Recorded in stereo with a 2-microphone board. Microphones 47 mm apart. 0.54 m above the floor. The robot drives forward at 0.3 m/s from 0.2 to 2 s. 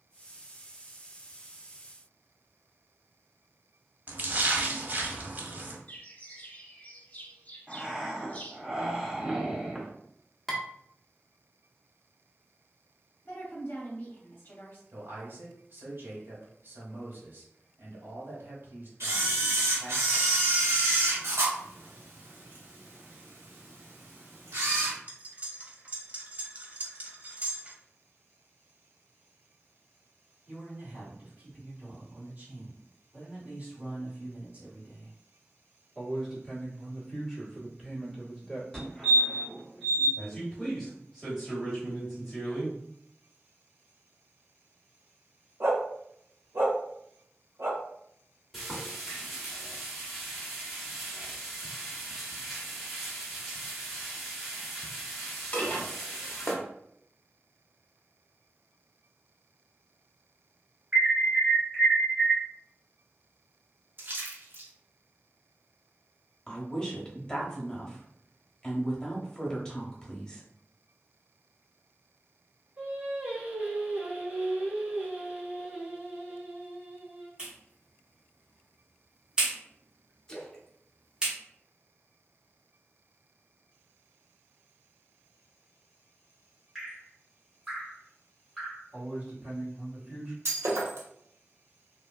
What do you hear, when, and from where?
4.1 s a splash: 45° right (ahead or behind), 0.5 m
5.9 s a bird: 30° left (ahead or behind), 0.9 m
7.7 s breathing: 10° right (ahead or behind), 0.7 m
10.5 s dishes clattering: 5° left (ahead or behind), 0.7 m
13.2 s a woman speaking: 40° left (ahead or behind), 0.8 m
14.9 s a man speaking: 60° right (ahead or behind), 1.4 m
19.0 s a camera shutter: 70° right (ahead or behind), 1.1 m
25.1 s cutlery clinking: 35° right (ahead or behind), 0.6 m
30.5 s a man speaking: 30° right (ahead or behind), 2.0 m
36.0 s a man speaking: 5° right (ahead or behind), 1.4 m
38.7 s a fire alarm: 10° left (ahead or behind), 1.8 m
40.2 s a man speaking: 10° left (ahead or behind), 1.4 m
45.6 s a dog barking: 85° right, 0.8 m
48.5 s frying: centre (ahead or behind), 1.1 m
55.5 s dishes clattering: 30° left (ahead or behind), 0.7 m
60.9 s an alarm: 15° right (ahead or behind), 1.1 m
64.0 s a splash: 50° right (ahead or behind), 0.8 m
66.5 s a woman speaking: 15° left (ahead or behind), 0.8 m
72.8 s singing: 30° right (ahead or behind), 1.7 m
77.4 s a clap: 20° right (ahead or behind), 1.2 m
80.3 s a splash: 20° left (ahead or behind), 0.8 m
86.8 s dripping: 5° right (ahead or behind), 1.2 m
88.9 s a man speaking: 30° right (ahead or behind), 1.9 m
90.5 s breaking glass: 70° right (ahead or behind), 1.1 m